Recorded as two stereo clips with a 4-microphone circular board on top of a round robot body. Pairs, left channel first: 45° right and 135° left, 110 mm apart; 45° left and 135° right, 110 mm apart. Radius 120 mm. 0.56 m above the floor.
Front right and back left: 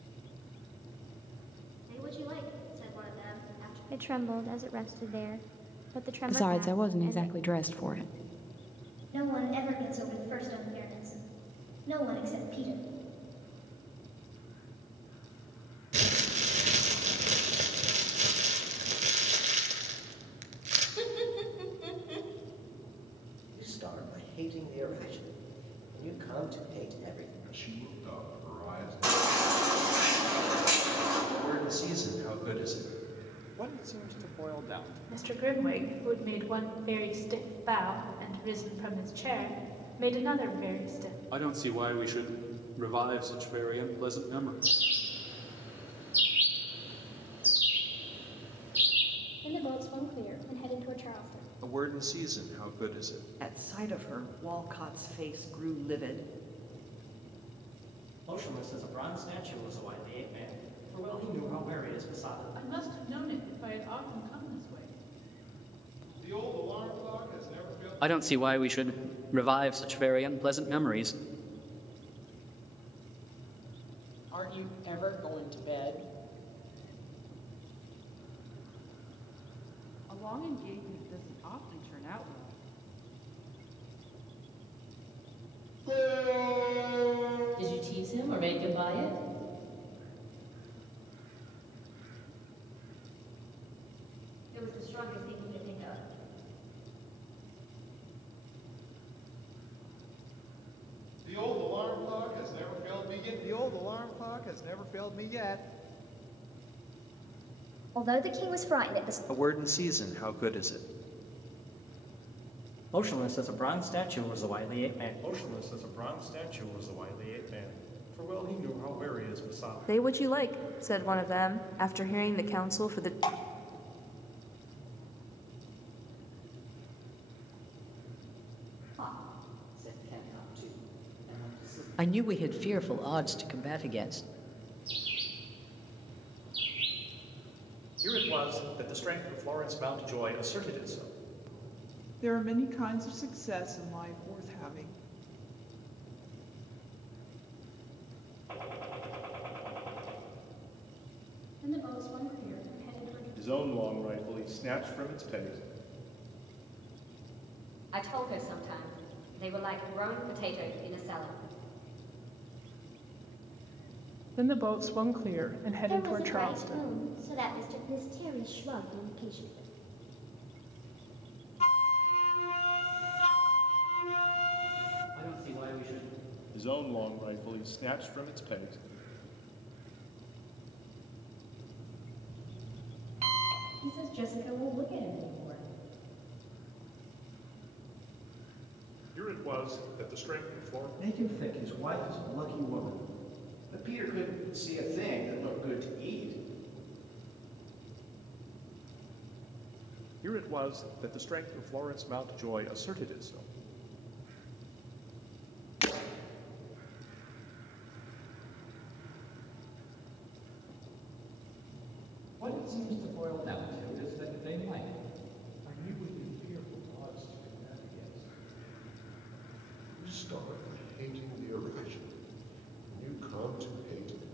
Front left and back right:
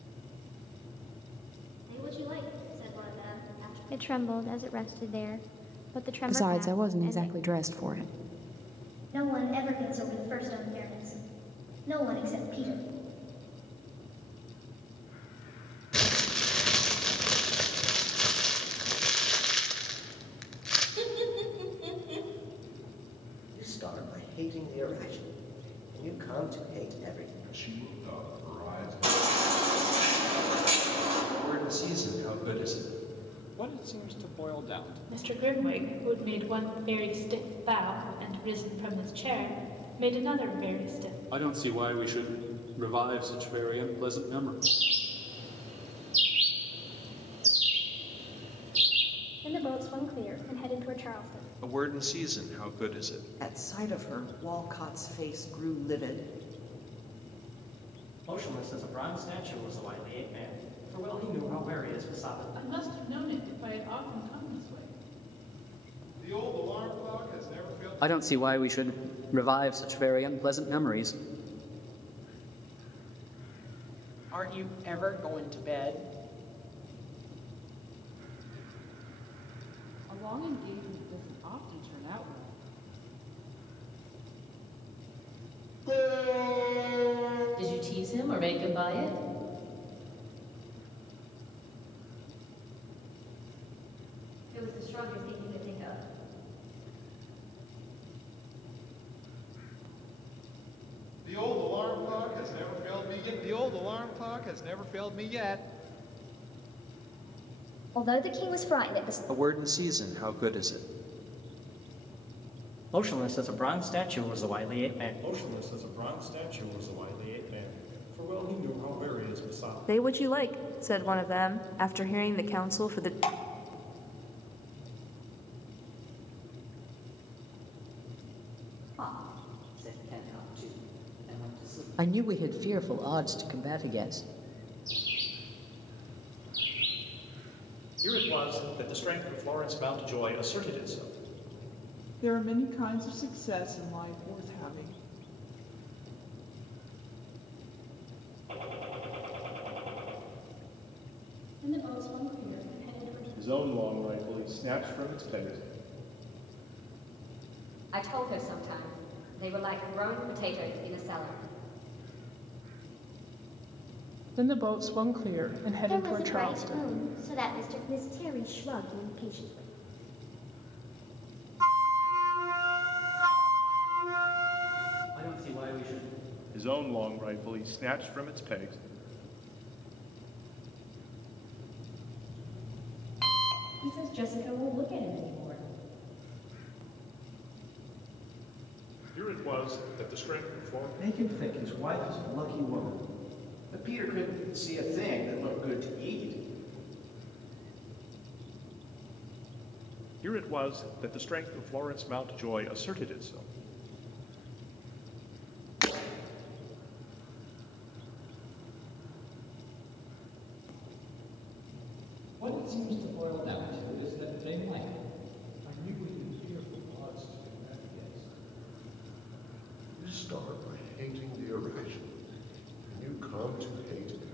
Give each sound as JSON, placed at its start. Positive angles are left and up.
{"t": 1.9, "sound": "a woman speaking", "azimuth_deg": 180, "distance_m": 6.0}
{"t": 3.9, "sound": "a woman speaking", "azimuth_deg": 95, "distance_m": 0.6}
{"t": 6.3, "sound": "a woman speaking", "azimuth_deg": -105, "distance_m": 0.6}
{"t": 9.1, "sound": "a woman speaking", "azimuth_deg": 155, "distance_m": 4.0}
{"t": 15.9, "sound": "crumpling", "azimuth_deg": 130, "distance_m": 0.8}
{"t": 21.0, "sound": "laughter", "azimuth_deg": -150, "distance_m": 2.5}
{"t": 23.5, "sound": "a man speaking", "azimuth_deg": 105, "distance_m": 3.0}
{"t": 27.4, "sound": "a man speaking", "azimuth_deg": 170, "distance_m": 5.5}
{"t": 29.0, "sound": "a baby crying", "azimuth_deg": -165, "distance_m": 5.0}
{"t": 31.3, "sound": "a man speaking", "azimuth_deg": -175, "distance_m": 4.0}
{"t": 33.6, "sound": "a man speaking", "azimuth_deg": 75, "distance_m": 1.2}
{"t": 35.1, "sound": "a woman speaking", "azimuth_deg": -165, "distance_m": 2.0}
{"t": 41.3, "sound": "a man speaking", "azimuth_deg": -175, "distance_m": 1.4}
{"t": 44.6, "sound": "a bird", "azimuth_deg": -150, "distance_m": 1.8}
{"t": 49.4, "sound": "a woman speaking", "azimuth_deg": -25, "distance_m": 1.7}
{"t": 51.6, "sound": "a man speaking", "azimuth_deg": 135, "distance_m": 1.3}
{"t": 53.4, "sound": "a woman speaking", "azimuth_deg": 70, "distance_m": 1.1}
{"t": 58.3, "sound": "a man speaking", "azimuth_deg": 120, "distance_m": 5.0}
{"t": 62.5, "sound": "a woman speaking", "azimuth_deg": -175, "distance_m": 3.0}
{"t": 66.2, "sound": "a woman speaking", "azimuth_deg": 110, "distance_m": 5.0}
{"t": 68.0, "sound": "a man speaking", "azimuth_deg": 50, "distance_m": 0.6}
{"t": 74.3, "sound": "a woman speaking", "azimuth_deg": -30, "distance_m": 1.4}
{"t": 80.1, "sound": "a woman speaking", "azimuth_deg": -115, "distance_m": 1.0}
{"t": 85.9, "sound": "a shout", "azimuth_deg": 100, "distance_m": 2.0}
{"t": 87.6, "sound": "a woman speaking", "azimuth_deg": 135, "distance_m": 3.5}
{"t": 94.5, "sound": "a woman speaking", "azimuth_deg": 145, "distance_m": 5.0}
{"t": 101.2, "sound": "a woman speaking", "azimuth_deg": 95, "distance_m": 5.0}
{"t": 103.4, "sound": "a woman speaking", "azimuth_deg": -55, "distance_m": 1.0}
{"t": 108.0, "sound": "a man speaking", "azimuth_deg": 85, "distance_m": 1.1}
{"t": 109.3, "sound": "a man speaking", "azimuth_deg": -100, "distance_m": 0.8}
{"t": 112.9, "sound": "a man speaking", "azimuth_deg": -25, "distance_m": 1.1}
{"t": 115.2, "sound": "a man speaking", "azimuth_deg": -145, "distance_m": 2.5}
{"t": 119.9, "sound": "a woman speaking", "azimuth_deg": -5, "distance_m": 0.7}
{"t": 123.2, "sound": "dripping", "azimuth_deg": 10, "distance_m": 0.7}
{"t": 129.0, "sound": "a man speaking", "azimuth_deg": 145, "distance_m": 2.0}
{"t": 132.0, "sound": "a man speaking", "azimuth_deg": -135, "distance_m": 0.8}
{"t": 134.9, "sound": "a bird", "azimuth_deg": 165, "distance_m": 1.9}
{"t": 138.0, "sound": "a man speaking", "azimuth_deg": 75, "distance_m": 2.0}
{"t": 142.2, "sound": "a woman speaking", "azimuth_deg": 50, "distance_m": 0.9}
{"t": 148.5, "sound": "a gunshot", "azimuth_deg": -155, "distance_m": 2.0}
{"t": 151.6, "sound": "a woman speaking", "azimuth_deg": -165, "distance_m": 6.0}
{"t": 153.4, "sound": "a man speaking", "azimuth_deg": -140, "distance_m": 1.5}
{"t": 157.9, "sound": "a woman speaking", "azimuth_deg": 175, "distance_m": 3.0}
{"t": 164.4, "sound": "a woman speaking", "azimuth_deg": -170, "distance_m": 0.9}
{"t": 165.9, "sound": "a woman speaking", "azimuth_deg": 125, "distance_m": 2.5}
{"t": 167.9, "sound": "a woman speaking", "azimuth_deg": 105, "distance_m": 1.2}
{"t": 171.6, "sound": "a flute", "azimuth_deg": -75, "distance_m": 0.6}
{"t": 175.2, "sound": "a man speaking", "azimuth_deg": 125, "distance_m": 2.5}
{"t": 176.5, "sound": "a man speaking", "azimuth_deg": -60, "distance_m": 1.0}
{"t": 181.7, "sound": "an alarm clock", "azimuth_deg": 135, "distance_m": 2.5}
{"t": 183.8, "sound": "a woman speaking", "azimuth_deg": 140, "distance_m": 6.0}
{"t": 189.2, "sound": "a man speaking", "azimuth_deg": 75, "distance_m": 2.5}
{"t": 191.0, "sound": "a man speaking", "azimuth_deg": 140, "distance_m": 6.0}
{"t": 193.7, "sound": "a man speaking", "azimuth_deg": 115, "distance_m": 6.5}
{"t": 200.2, "sound": "a man speaking", "azimuth_deg": 120, "distance_m": 0.7}
{"t": 205.8, "sound": "breaking glass", "azimuth_deg": -15, "distance_m": 1.3}
{"t": 212.4, "sound": "a man speaking", "azimuth_deg": -160, "distance_m": 5.5}
{"t": 215.7, "sound": "a man speaking", "azimuth_deg": 175, "distance_m": 3.5}
{"t": 220.0, "sound": "a man speaking", "azimuth_deg": 150, "distance_m": 2.5}